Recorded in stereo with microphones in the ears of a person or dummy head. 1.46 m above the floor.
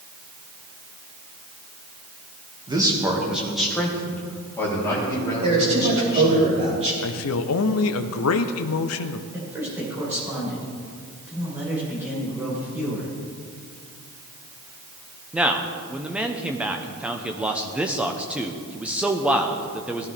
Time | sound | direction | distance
2.7 | a man speaking | 20° right (ahead or behind) | 1.7 m
5.4 | a man speaking | 35° right (ahead or behind) | 4 m
7.0 | a man speaking | 80° left | 0.8 m
9.3 | a man speaking | 10° right (ahead or behind) | 5.5 m
15.3 | a man speaking | 5° right (ahead or behind) | 0.9 m